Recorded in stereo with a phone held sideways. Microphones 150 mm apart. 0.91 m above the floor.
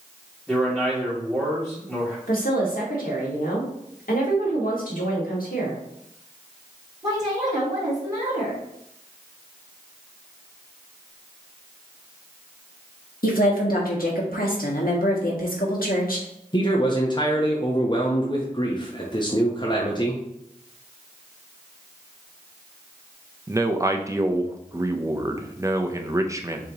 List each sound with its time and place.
0.5 s a man speaking: centre (ahead or behind), 1.6 m
2.3 s a woman speaking: 70° left (ahead or behind), 1.8 m
7.0 s a woman speaking: 25° right (ahead or behind), 2.5 m
13.2 s a woman speaking: 75° left (ahead or behind), 1.5 m
16.5 s a man speaking: 30° left (ahead or behind), 0.7 m
23.5 s a man speaking: 20° right (ahead or behind), 0.5 m